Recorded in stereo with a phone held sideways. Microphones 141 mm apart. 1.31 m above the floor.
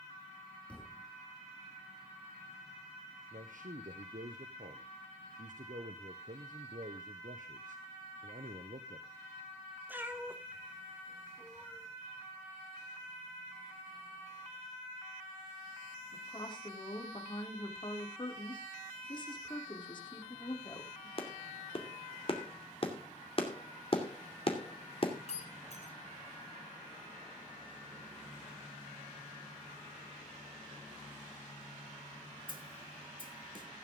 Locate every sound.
0.7 s a thud: 10° left (ahead or behind), 3 m
3.3 s a man speaking: 65° right (ahead or behind), 1.0 m
9.9 s a cat meowing: 15° right (ahead or behind), 1.6 m
16.1 s a woman speaking: 35° left (ahead or behind), 3 m
21.2 s a clap: 40° left (ahead or behind), 2.5 m
25.3 s breaking glass: 50° left (ahead or behind), 2 m
32.5 s a snare drum: 35° right (ahead or behind), 1.9 m